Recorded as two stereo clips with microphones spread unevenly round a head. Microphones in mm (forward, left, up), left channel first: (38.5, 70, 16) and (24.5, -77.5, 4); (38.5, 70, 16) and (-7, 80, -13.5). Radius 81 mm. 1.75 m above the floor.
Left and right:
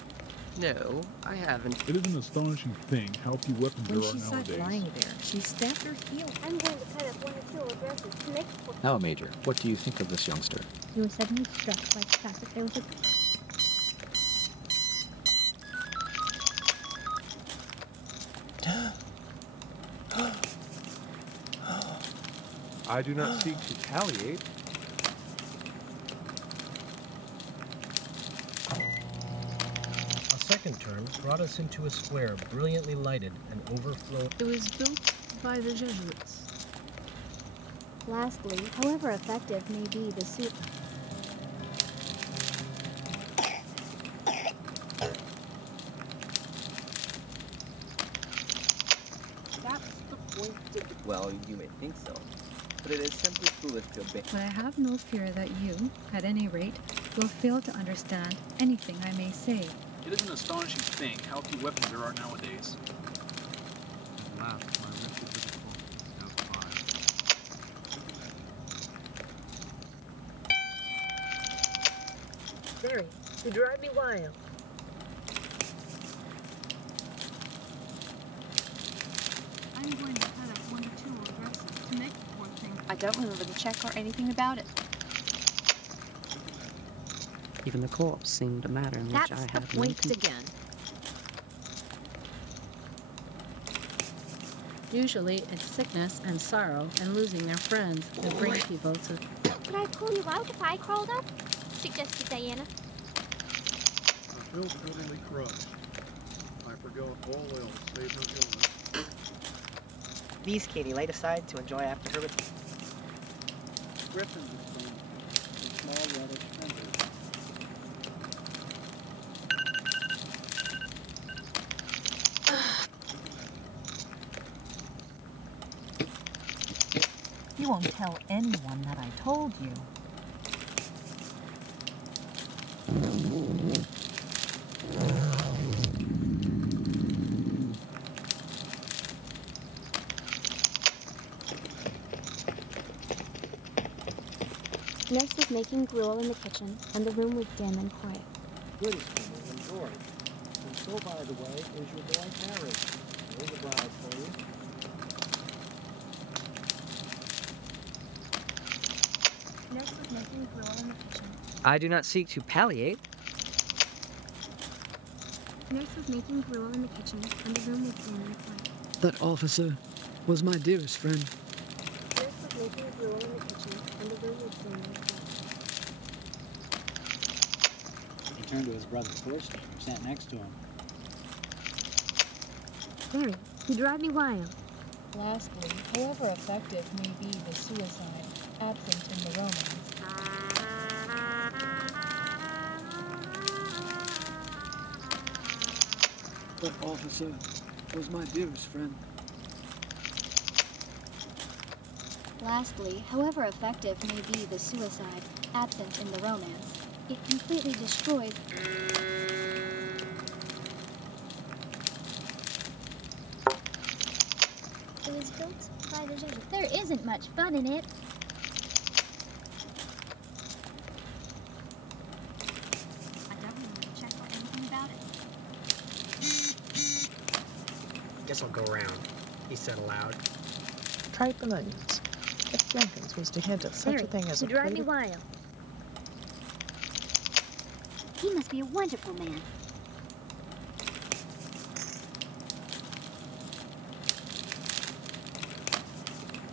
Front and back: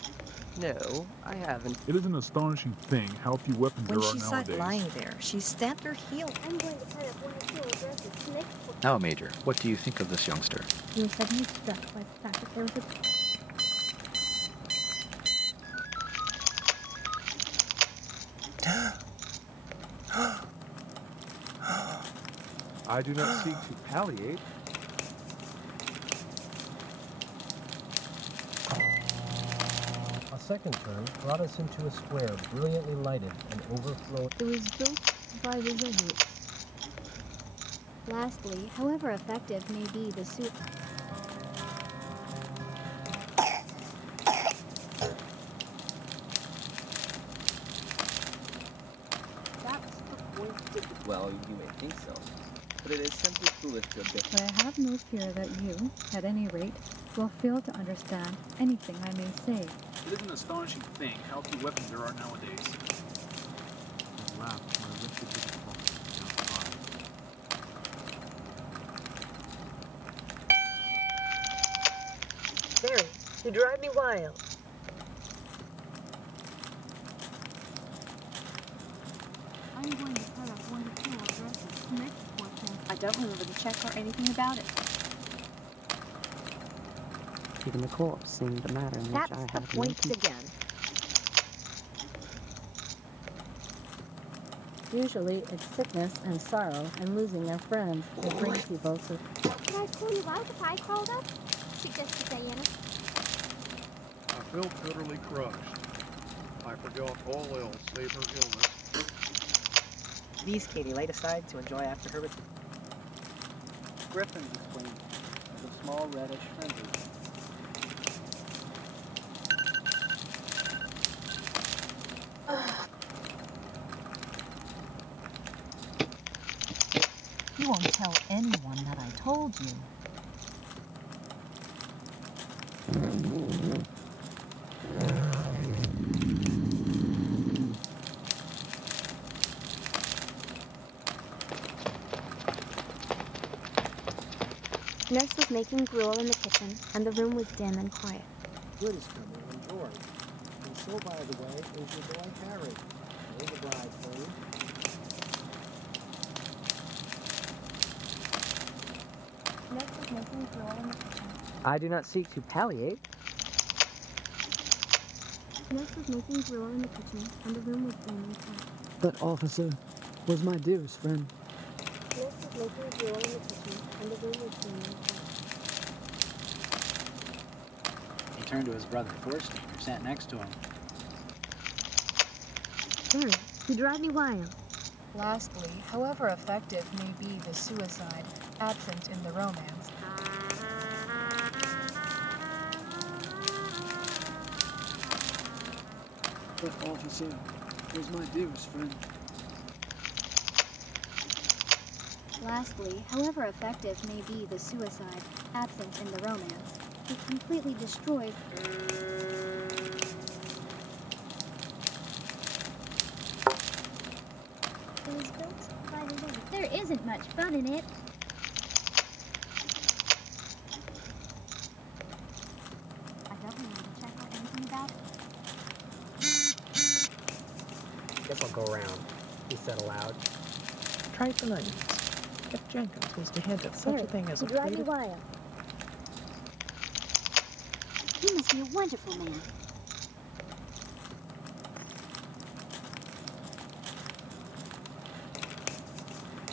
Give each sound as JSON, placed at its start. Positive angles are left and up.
{"t": 0.6, "sound": "a woman speaking", "azimuth_deg": -100}
{"t": 1.9, "sound": "a man speaking", "azimuth_deg": 130}
{"t": 3.9, "sound": "a woman speaking", "azimuth_deg": 60}
{"t": 6.4, "sound": "a woman speaking", "azimuth_deg": -20}
{"t": 8.8, "sound": "a man speaking", "azimuth_deg": 30}
{"t": 10.9, "sound": "a woman speaking", "azimuth_deg": -155}
{"t": 13.0, "sound": "an alarm clock", "azimuth_deg": -45}
{"t": 15.6, "sound": "a ringtone", "azimuth_deg": -5}
{"t": 18.6, "sound": "a gasp", "azimuth_deg": 145}
{"t": 22.9, "sound": "a man speaking", "azimuth_deg": 180}
{"t": 28.7, "sound": "a microwave", "azimuth_deg": 135}
{"t": 30.3, "sound": "a man speaking", "azimuth_deg": -130}
{"t": 34.4, "sound": "a woman speaking", "azimuth_deg": -125}
{"t": 38.1, "sound": "a woman speaking", "azimuth_deg": -25}
{"t": 40.6, "sound": "a guitar", "azimuth_deg": 125}
{"t": 43.4, "sound": "a cough", "azimuth_deg": 130}
{"t": 45.0, "sound": "a clunk", "azimuth_deg": 175}
{"t": 49.6, "sound": "a woman speaking", "azimuth_deg": -160}
{"t": 51.0, "sound": "a man speaking", "azimuth_deg": -170}
{"t": 54.3, "sound": "a woman speaking", "azimuth_deg": -75}
{"t": 60.0, "sound": "a man speaking", "azimuth_deg": 0}
{"t": 64.2, "sound": "a man speaking", "azimuth_deg": -80}
{"t": 70.5, "sound": "a piano", "azimuth_deg": 125}
{"t": 72.8, "sound": "a woman speaking", "azimuth_deg": 110}
{"t": 79.8, "sound": "a woman speaking", "azimuth_deg": -85}
{"t": 82.9, "sound": "a woman speaking", "azimuth_deg": -5}
{"t": 87.7, "sound": "a man speaking", "azimuth_deg": -110}
{"t": 89.1, "sound": "a woman speaking", "azimuth_deg": -100}
{"t": 94.9, "sound": "a woman speaking", "azimuth_deg": -120}
{"t": 98.2, "sound": "throat clearing", "azimuth_deg": -140}
{"t": 99.7, "sound": "a woman speaking", "azimuth_deg": -10}
{"t": 104.3, "sound": "a man speaking", "azimuth_deg": 110}
{"t": 108.9, "sound": "a snare drum", "azimuth_deg": 175}
{"t": 110.4, "sound": "a man speaking", "azimuth_deg": -10}
{"t": 114.1, "sound": "a man speaking", "azimuth_deg": 115}
{"t": 119.5, "sound": "an alarm", "azimuth_deg": 175}
{"t": 122.5, "sound": "breathing", "azimuth_deg": -125}
{"t": 126.0, "sound": "ticking", "azimuth_deg": 70}
{"t": 127.6, "sound": "a woman speaking", "azimuth_deg": -175}
{"t": 132.9, "sound": "a zipper", "azimuth_deg": -90}
{"t": 135.8, "sound": "snoring", "azimuth_deg": 75}
{"t": 141.5, "sound": "running footsteps", "azimuth_deg": 55}
{"t": 145.1, "sound": "a woman speaking", "azimuth_deg": 30}
{"t": 148.8, "sound": "a man speaking", "azimuth_deg": 180}
{"t": 155.2, "sound": "a crack", "azimuth_deg": -40}
{"t": 159.7, "sound": "a woman speaking", "azimuth_deg": -100}
{"t": 161.6, "sound": "a man speaking", "azimuth_deg": -75}
{"t": 165.7, "sound": "a woman speaking", "azimuth_deg": -75}
{"t": 169.0, "sound": "a man speaking", "azimuth_deg": -125}
{"t": 172.2, "sound": "a woman speaking", "azimuth_deg": -130}
{"t": 178.4, "sound": "a man speaking", "azimuth_deg": 45}
{"t": 183.1, "sound": "a woman speaking", "azimuth_deg": -165}
{"t": 185.1, "sound": "a woman speaking", "azimuth_deg": 140}
{"t": 190.0, "sound": "a trumpet", "azimuth_deg": -170}
{"t": 196.6, "sound": "a man speaking", "azimuth_deg": -15}
{"t": 202.4, "sound": "a woman speaking", "azimuth_deg": -40}
{"t": 208.5, "sound": "a violin", "azimuth_deg": -65}
{"t": 213.5, "sound": "a thud", "azimuth_deg": 20}
{"t": 215.1, "sound": "a woman speaking", "azimuth_deg": -40}
{"t": 216.5, "sound": "a woman speaking", "azimuth_deg": -30}
{"t": 223.3, "sound": "a woman speaking", "azimuth_deg": -90}
{"t": 226.2, "sound": "a phone buzzing", "azimuth_deg": 60}
{"t": 228.3, "sound": "a man speaking", "azimuth_deg": -115}
{"t": 231.1, "sound": "a woman speaking", "azimuth_deg": -30}
{"t": 233.8, "sound": "a woman speaking", "azimuth_deg": -130}
{"t": 238.2, "sound": "a woman speaking", "azimuth_deg": 175}
{"t": 241.8, "sound": "a dropped coin", "azimuth_deg": -80}